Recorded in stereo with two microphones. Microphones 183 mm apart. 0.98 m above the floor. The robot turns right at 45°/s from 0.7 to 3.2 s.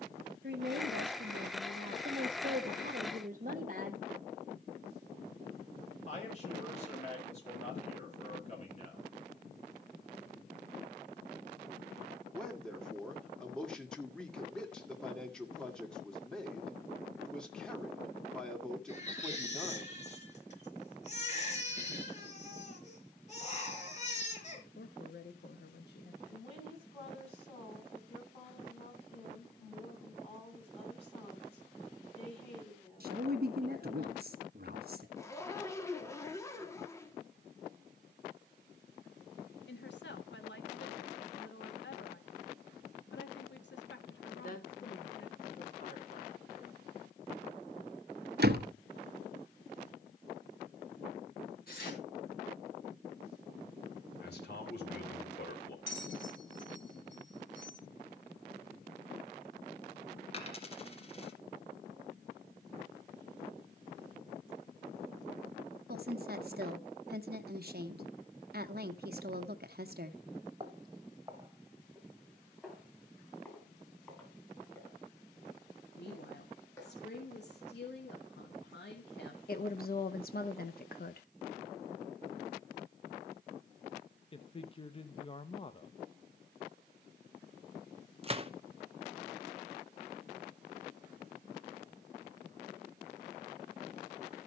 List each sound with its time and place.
0.4 s a woman speaking: 110° right, 1.6 m; by 1.9 s 50° right, 1.6 m
2.0 s a woman speaking: 110° right, 0.8 m; by 4.1 s 60° right, 0.8 m
6.1 s a man speaking: 35° left (ahead or behind), 5 m
12.3 s a man speaking: 5° left (ahead or behind), 2 m
18.9 s a baby crying: 40° left (ahead or behind), 4.5 m
24.8 s a woman speaking: 65° left (ahead or behind), 1.2 m
26.3 s a woman speaking: 30° left (ahead or behind), 9 m
33.0 s a man speaking: 55° right (ahead or behind), 1.5 m
35.2 s a zipper: 15° left (ahead or behind), 1.6 m
39.7 s a woman speaking: 80° left, 1.4 m
44.4 s a woman speaking: 50° left (ahead or behind), 1.8 m
48.4 s a door slam: 60° right (ahead or behind), 0.7 m
51.7 s tearing paper: 55° left (ahead or behind), 5.5 m
54.2 s a man speaking: 65° left (ahead or behind), 3.5 m
55.9 s a bell: 85° left, 3.5 m
60.3 s a dropped coin: 35° left (ahead or behind), 1.9 m
65.9 s a woman speaking: 60° right (ahead or behind), 0.9 m
70.6 s footsteps: 25° right (ahead or behind), 1.9 m; by 76.9 s 20° left (ahead or behind), 7 m
76.0 s a woman speaking: 75° left (ahead or behind), 2 m
79.5 s a woman speaking: 55° left (ahead or behind), 0.7 m
84.3 s a man speaking: 30° left (ahead or behind), 0.7 m
88.2 s a gunshot: 30° right (ahead or behind), 0.8 m